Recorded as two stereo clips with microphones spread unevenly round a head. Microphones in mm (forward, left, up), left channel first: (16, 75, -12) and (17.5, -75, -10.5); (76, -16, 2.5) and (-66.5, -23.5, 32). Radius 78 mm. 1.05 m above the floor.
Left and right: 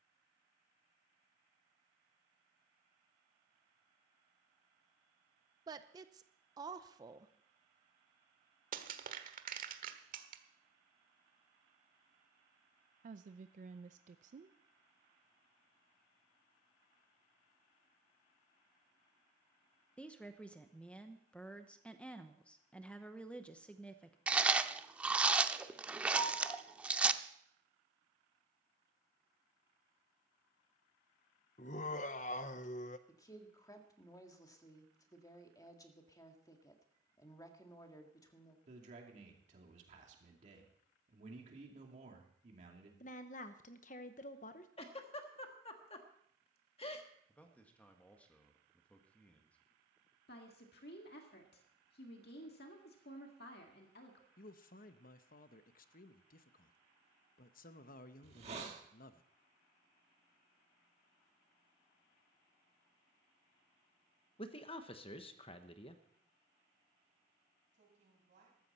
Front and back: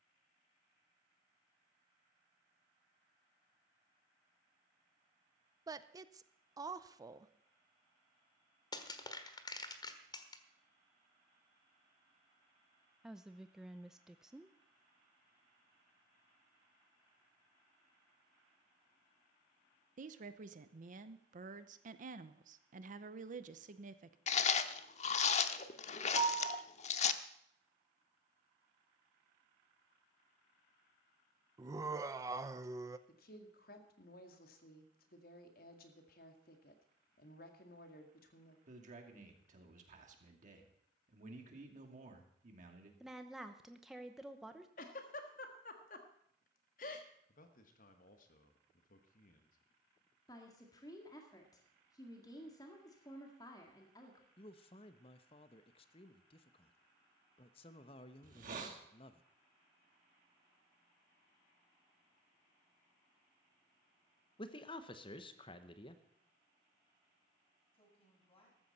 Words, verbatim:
But it's awful. How's the vicar and Miss Dixon? These represent men, birds, and animals, and have a religious significance. The kid crept noiselessly to the very edge of the pear thicket and reconnoitered between the... The dragon ate till it was past midday, and when he could eat no more, he mounted it. The man laughed and carried little water... About this time also, the Phocaeans... By a supreme effort, he regained some of his former fire and eloquence. You will find my father extremely difficult, but some of our younger men love him. With the officers, cried Lydia. Talking black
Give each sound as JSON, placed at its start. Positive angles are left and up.
{"t": 5.7, "sound": "a woman speaking", "azimuth_deg": -115, "distance_m": 0.6}
{"t": 8.7, "sound": "crushing", "azimuth_deg": -65, "distance_m": 1.3}
{"t": 13.0, "sound": "a woman speaking", "azimuth_deg": -80, "distance_m": 0.5}
{"t": 20.0, "sound": "a woman speaking", "azimuth_deg": 170, "distance_m": 0.9}
{"t": 24.3, "sound": "chewing", "azimuth_deg": -15, "distance_m": 0.7}
{"t": 26.1, "sound": "a piano", "azimuth_deg": 75, "distance_m": 5.0}
{"t": 31.6, "sound": "laughter", "azimuth_deg": 110, "distance_m": 0.7}
{"t": 33.1, "sound": "a woman speaking", "azimuth_deg": 25, "distance_m": 1.9}
{"t": 38.7, "sound": "a man speaking", "azimuth_deg": -140, "distance_m": 2.5}
{"t": 43.0, "sound": "a woman speaking", "azimuth_deg": 85, "distance_m": 1.0}
{"t": 44.8, "sound": "a giggle", "azimuth_deg": 35, "distance_m": 1.4}
{"t": 47.3, "sound": "a man speaking", "azimuth_deg": 10, "distance_m": 1.5}
{"t": 50.3, "sound": "a woman speaking", "azimuth_deg": 70, "distance_m": 1.9}
{"t": 54.4, "sound": "a man speaking", "azimuth_deg": 55, "distance_m": 0.8}
{"t": 58.2, "sound": "a hiss", "azimuth_deg": -145, "distance_m": 2.0}
{"t": 64.4, "sound": "a man speaking", "azimuth_deg": 40, "distance_m": 1.1}
{"t": 67.7, "sound": "a woman speaking", "azimuth_deg": -50, "distance_m": 7.0}